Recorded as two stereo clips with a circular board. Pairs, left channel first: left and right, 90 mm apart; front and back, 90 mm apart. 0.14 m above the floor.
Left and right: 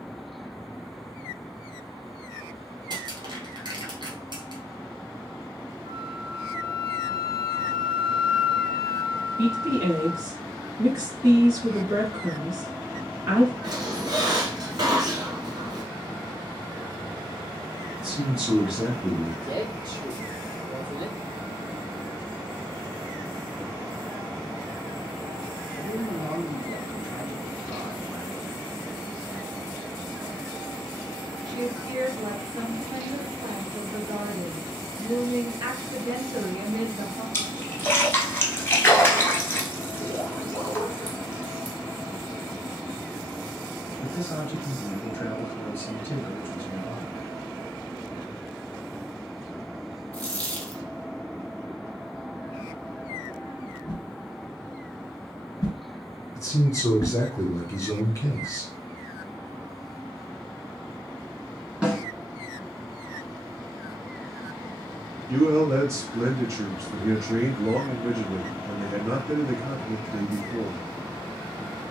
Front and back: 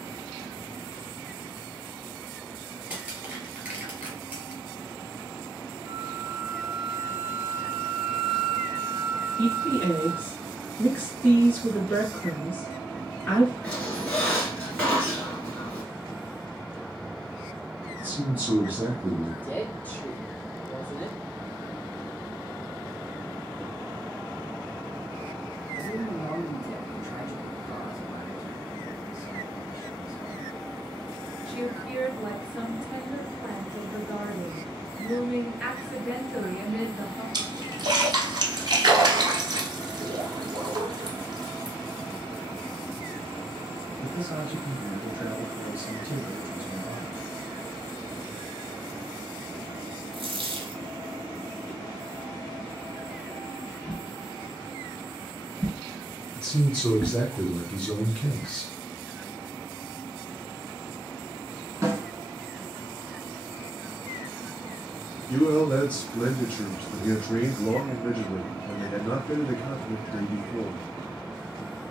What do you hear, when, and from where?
2.9 s crushing: 105° right, 1.6 m
5.8 s a flute: 85° right, 2.0 m
9.4 s a woman speaking: 65° right, 1.9 m
13.6 s a squeak: 70° right, 1.6 m
18.0 s a man speaking: 160° right, 1.2 m
19.4 s a woman speaking: 65° right, 2 m
25.7 s a man speaking: 20° right, 1.8 m
31.4 s a woman speaking: 100° right, 1.8 m
37.3 s a splash: 150° left, 0.9 m
44.0 s a man speaking: 135° left, 1.6 m
50.1 s a dropped coin: 165° left, 0.9 m
53.9 s a whoosh: 65° left, 1.4 m
56.4 s a man speaking: 75° left, 1.5 m
61.8 s a snare drum: 160° right, 1.8 m
65.3 s a man speaking: 60° right, 1.5 m